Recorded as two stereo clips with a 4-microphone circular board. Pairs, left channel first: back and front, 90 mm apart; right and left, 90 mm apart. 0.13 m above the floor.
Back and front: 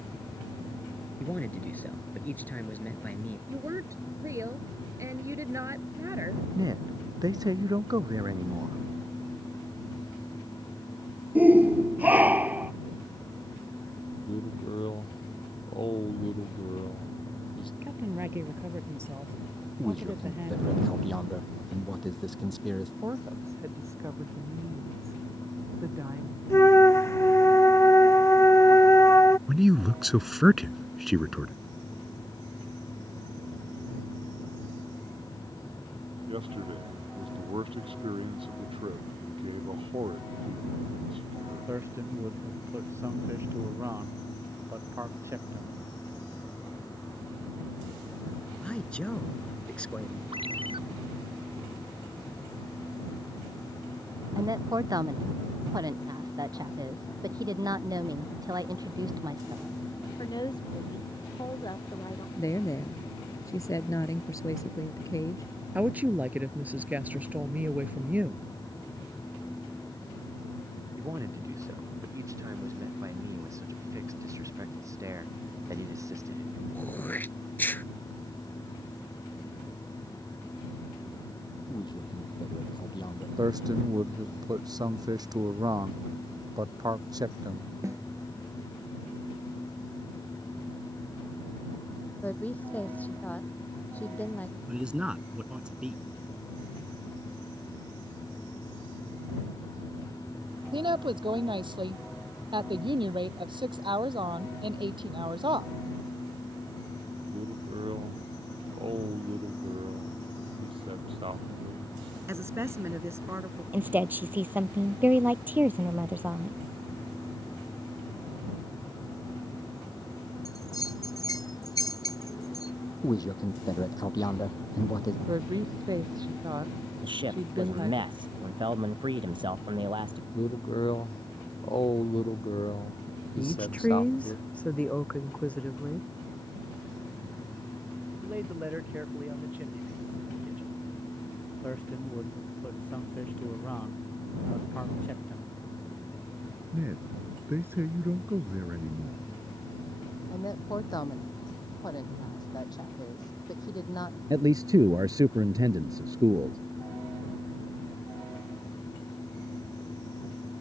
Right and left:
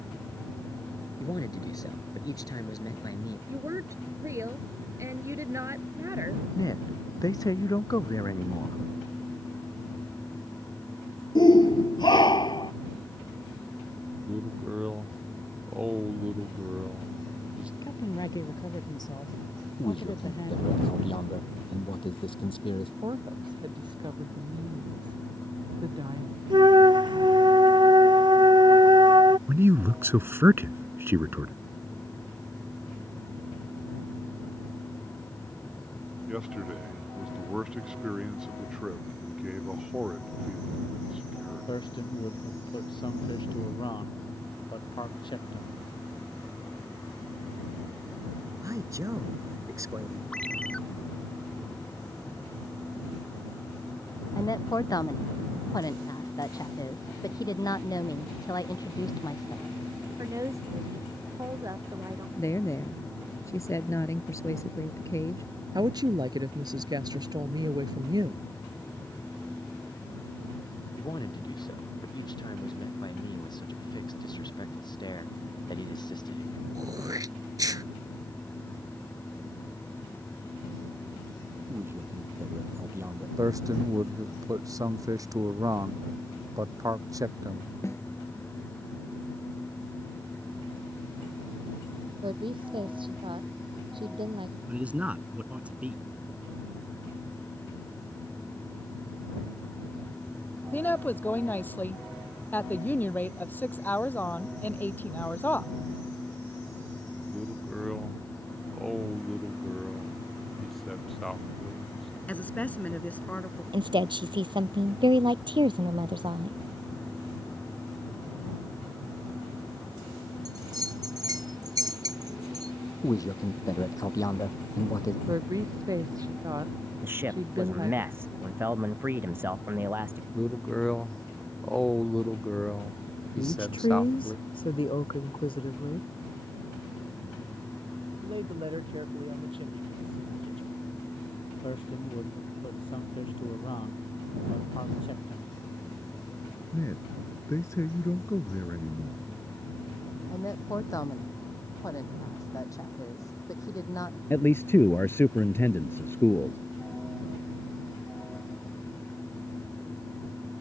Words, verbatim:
He wanted to do so, but each time was met by Nip. You weren't real, and you did not matter. Nip, they say you don't go there anymore. Little girl, oh little girl. Captain Raggy recovered himself. Who is your confederate now yonder, and what is this conspiracy? Porthos had discovered the means, the diamond. Why do you look so furtive? She retorted. Yesterday was the worst experience of the trip and gave a horrid feeling. Thurston would have put some fish to a run, but Park checked him. By Jove! Exclaimed. I met poor Dominic. What an ass that chap is, but he did not know me till I introduced myself. Her nose pretty, pulls up the right arm. There, there, she said, nodding persuasively at the cage. How would you like it if Missus Gaster stole me away from you? He wanted to do so, but each time was met by me with such a fixed, disrespectful stare that he desisted. Thurston would have put some fish to a run, but Park checked him. For at least since she thought she'd been like... But it is not what ought to be. Cleanup was going nicely, at the union rate of six hours on and eighteen hours off. Little girl, oh little girl, he said softly. As a specimen of this article. Instead, she sees something very like tears in her mother's eyes. Who is your confederate out yonder, and what is... For a brief space, she thought. The ship was a mess when Feldman freed himself from the elastic. Little girl, oh little girl, he said softly. Said the oak inquisitively. He laid the letter carefully on the chimney. Thurston would have put some fish to a run, but Park checked him. Ned, they say you don't go there anymore. I met poor Dominic. What an ass that chap is, but he did not... At least two are superintendents of schools.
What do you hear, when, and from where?
1.2 s a man speaking: 115° right
3.5 s a woman speaking: 45° left
6.5 s a man speaking: 45° right
11.3 s a shout: 70° right
14.2 s a man speaking: 165° left
17.8 s a woman speaking: 60° right
19.8 s a man speaking: 90° right
23.0 s a woman speaking: 60° left
26.5 s a flute: 120° left
29.5 s a man speaking: 85° left
36.3 s a man speaking: 10° left
41.7 s a man speaking: 60° right
48.6 s a man speaking: 110° left
50.3 s a ringtone: 10° right
54.4 s a woman speaking: 45° right
60.2 s a woman speaking: 140° left
62.4 s a woman speaking: 140° right
65.8 s a woman speaking: 70° left
71.0 s a man speaking: 55° right
76.8 s throat clearing: 120° left
81.7 s a man speaking: 150° left
83.4 s a man speaking: 40° left
87.8 s a snare drum: 40° right
92.2 s a woman speaking: 110° left
94.7 s a man speaking: 55° left
100.7 s a woman speaking: 20° right
107.3 s a man speaking: 5° right
112.3 s a woman speaking: 30° right
113.7 s a woman speaking: 70° left
120.5 s a bell: 135° left
123.0 s a man speaking: 140° right
125.3 s a woman speaking: 40° left
127.0 s a man speaking: 25° left
130.3 s a man speaking: 170° right
133.4 s a woman speaking: 105° right
138.2 s a man speaking: 70° left
141.6 s a man speaking: 110° right
146.7 s a man speaking: 50° right
150.3 s a woman speaking: 140° right
154.3 s a man speaking: 30° right